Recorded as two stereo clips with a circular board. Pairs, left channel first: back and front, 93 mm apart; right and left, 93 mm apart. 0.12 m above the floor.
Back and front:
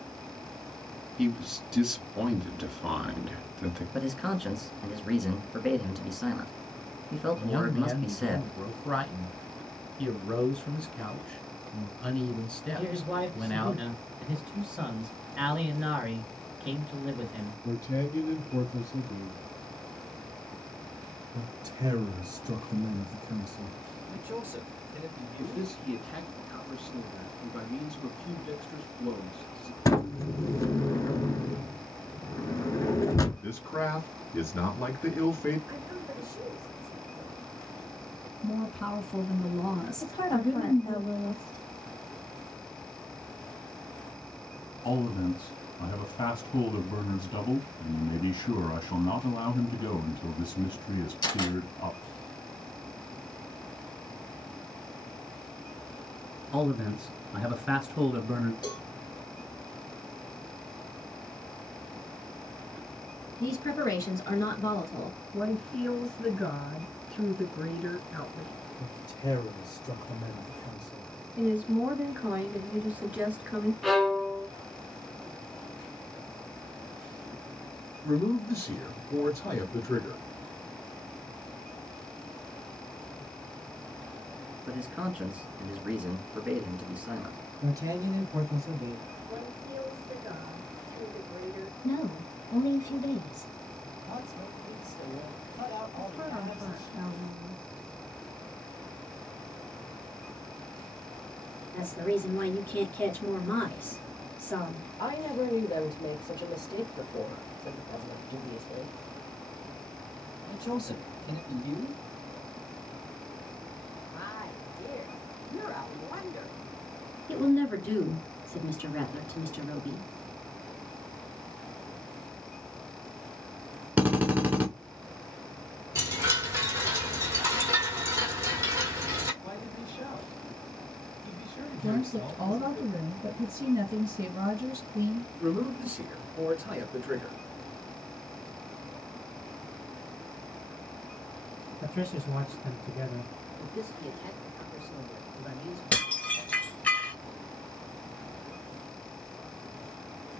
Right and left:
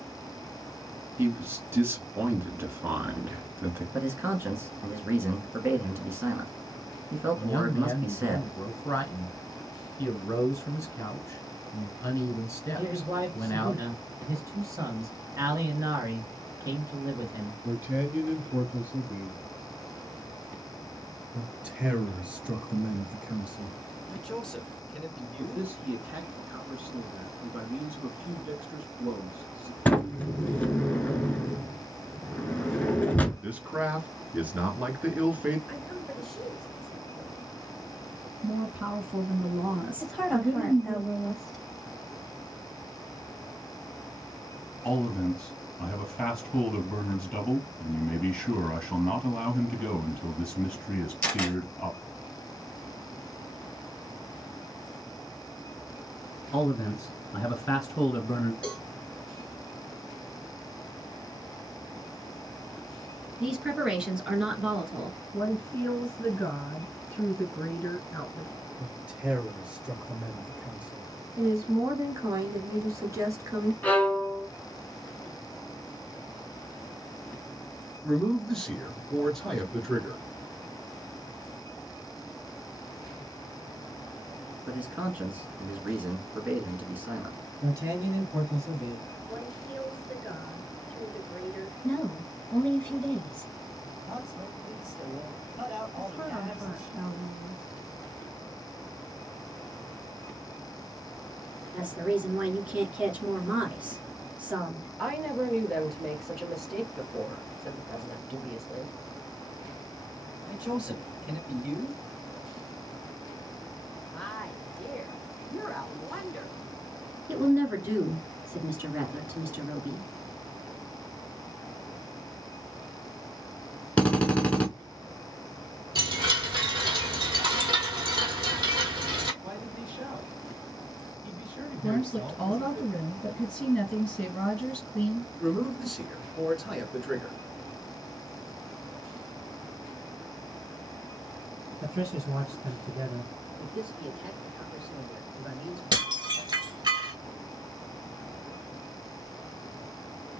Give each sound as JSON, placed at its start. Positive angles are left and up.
{"t": 1.2, "sound": "a man speaking", "azimuth_deg": 80, "distance_m": 1.2}
{"t": 3.9, "sound": "a man speaking", "azimuth_deg": 95, "distance_m": 1.1}
{"t": 7.4, "sound": "a man speaking", "azimuth_deg": -110, "distance_m": 1.2}
{"t": 12.8, "sound": "a man speaking", "azimuth_deg": 70, "distance_m": 1.9}
{"t": 17.6, "sound": "a man speaking", "azimuth_deg": 145, "distance_m": 1.6}
{"t": 21.3, "sound": "a man speaking", "azimuth_deg": 15, "distance_m": 1.6}
{"t": 24.1, "sound": "a man speaking", "azimuth_deg": -20, "distance_m": 1.1}
{"t": 25.4, "sound": "a man speaking", "azimuth_deg": 115, "distance_m": 1.2}
{"t": 29.9, "sound": "a sliding door", "azimuth_deg": -155, "distance_m": 0.6}
{"t": 33.4, "sound": "a man speaking", "azimuth_deg": 145, "distance_m": 1.2}
{"t": 35.7, "sound": "a woman speaking", "azimuth_deg": -10, "distance_m": 1.5}
{"t": 38.4, "sound": "a woman speaking", "azimuth_deg": 110, "distance_m": 1.1}
{"t": 40.0, "sound": "a woman speaking", "azimuth_deg": -175, "distance_m": 2.5}
{"t": 44.8, "sound": "a man speaking", "azimuth_deg": -170, "distance_m": 2.5}
{"t": 51.2, "sound": "a camera shutter", "azimuth_deg": -160, "distance_m": 2.5}
{"t": 56.5, "sound": "a man speaking", "azimuth_deg": -70, "distance_m": 1.2}
{"t": 58.6, "sound": "a cowbell", "azimuth_deg": -165, "distance_m": 2.0}
{"t": 63.4, "sound": "a woman speaking", "azimuth_deg": 165, "distance_m": 1.5}
{"t": 65.3, "sound": "a woman speaking", "azimuth_deg": -110, "distance_m": 1.2}
{"t": 68.8, "sound": "a man speaking", "azimuth_deg": 160, "distance_m": 2.0}
{"t": 71.4, "sound": "a woman speaking", "azimuth_deg": 65, "distance_m": 1.6}
{"t": 73.8, "sound": "a violin", "azimuth_deg": -95, "distance_m": 1.1}
{"t": 78.0, "sound": "a man speaking", "azimuth_deg": -175, "distance_m": 1.4}
{"t": 84.7, "sound": "a man speaking", "azimuth_deg": 55, "distance_m": 1.4}
{"t": 87.6, "sound": "a man speaking", "azimuth_deg": 40, "distance_m": 1.7}
{"t": 89.3, "sound": "a woman speaking", "azimuth_deg": -20, "distance_m": 1.4}
{"t": 91.8, "sound": "a woman speaking", "azimuth_deg": -160, "distance_m": 2.0}
{"t": 94.1, "sound": "a man speaking", "azimuth_deg": 165, "distance_m": 2.5}
{"t": 96.0, "sound": "a woman speaking", "azimuth_deg": 35, "distance_m": 1.1}
{"t": 101.7, "sound": "a woman speaking", "azimuth_deg": 145, "distance_m": 1.7}
{"t": 105.0, "sound": "a woman speaking", "azimuth_deg": 180, "distance_m": 2.5}
{"t": 110.4, "sound": "a man speaking", "azimuth_deg": 160, "distance_m": 3.0}
{"t": 114.1, "sound": "a woman speaking", "azimuth_deg": -165, "distance_m": 1.4}
{"t": 117.3, "sound": "a woman speaking", "azimuth_deg": 135, "distance_m": 1.6}
{"t": 124.0, "sound": "a drill", "azimuth_deg": -40, "distance_m": 1.0}
{"t": 126.0, "sound": "a chime", "azimuth_deg": 55, "distance_m": 1.3}
{"t": 129.4, "sound": "a man speaking", "azimuth_deg": 150, "distance_m": 2.0}
{"t": 131.8, "sound": "a woman speaking", "azimuth_deg": -20, "distance_m": 2.0}
{"t": 135.4, "sound": "a man speaking", "azimuth_deg": 0, "distance_m": 1.2}
{"t": 141.8, "sound": "a man speaking", "azimuth_deg": 130, "distance_m": 2.0}
{"t": 143.6, "sound": "a man speaking", "azimuth_deg": 155, "distance_m": 1.6}
{"t": 145.9, "sound": "dishes clattering", "azimuth_deg": 110, "distance_m": 1.5}